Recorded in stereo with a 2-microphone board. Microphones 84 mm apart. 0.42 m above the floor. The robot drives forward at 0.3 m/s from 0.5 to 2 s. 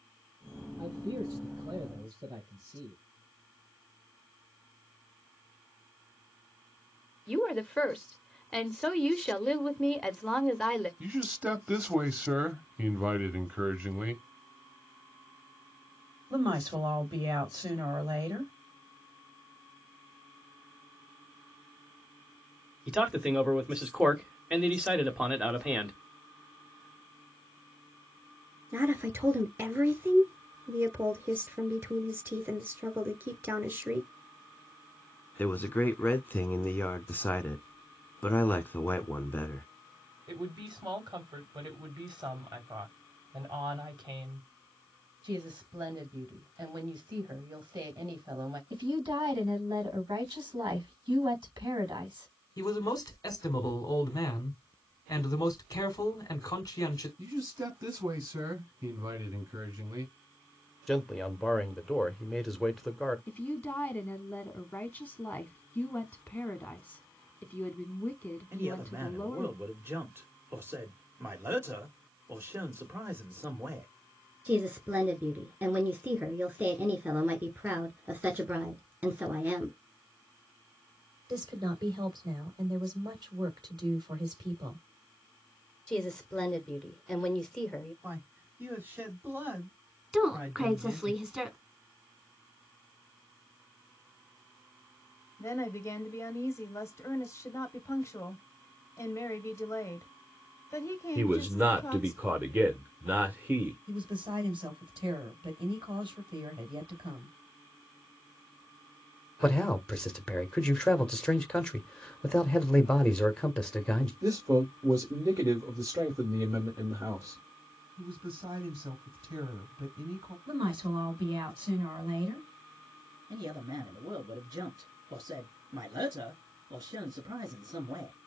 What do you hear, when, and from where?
0.8 s a man speaking: 45° right (ahead or behind), 2.5 m; by 3.0 s 55° right (ahead or behind), 2.5 m
7.3 s a woman speaking: 5° left (ahead or behind), 0.8 m
11.0 s a man speaking: 15° right (ahead or behind), 0.8 m
16.3 s a woman speaking: 55° right (ahead or behind), 2 m
22.9 s a man speaking: 10° right (ahead or behind), 1.2 m
28.7 s a woman speaking: 30° right (ahead or behind), 1.3 m
35.4 s a man speaking: 20° left (ahead or behind), 0.8 m
40.3 s a woman speaking: 55° right (ahead or behind), 2.5 m
45.2 s a woman speaking: 65° right (ahead or behind), 1.9 m
48.7 s a woman speaking: 65° right (ahead or behind), 2.5 m
52.6 s a man speaking: 45° left (ahead or behind), 1.8 m
57.2 s a man speaking: 60° right (ahead or behind), 2 m
60.9 s a man speaking: centre (ahead or behind), 0.9 m
63.3 s a woman speaking: 15° left (ahead or behind), 0.7 m
68.5 s a man speaking: 25° right (ahead or behind), 1.3 m
74.5 s a woman speaking: 25° right (ahead or behind), 1.4 m
81.3 s a woman speaking: 60° right (ahead or behind), 1.8 m
85.9 s a woman speaking: 10° left (ahead or behind), 1.2 m
88.0 s a man speaking: 20° right (ahead or behind), 1.8 m
90.1 s a woman speaking: 10° right (ahead or behind), 1.1 m
95.4 s a woman speaking: 35° left (ahead or behind), 1.1 m
101.2 s a man speaking: 25° right (ahead or behind), 0.8 m
103.9 s a woman speaking: 75° right (ahead or behind), 2.5 m
109.4 s a man speaking: 10° left (ahead or behind), 1.0 m
114.2 s a man speaking: 40° right (ahead or behind), 1.4 m
118.0 s a woman speaking: 75° right (ahead or behind), 3 m
120.5 s a woman speaking: 75° right (ahead or behind), 3 m
123.3 s a man speaking: 60° right (ahead or behind), 3 m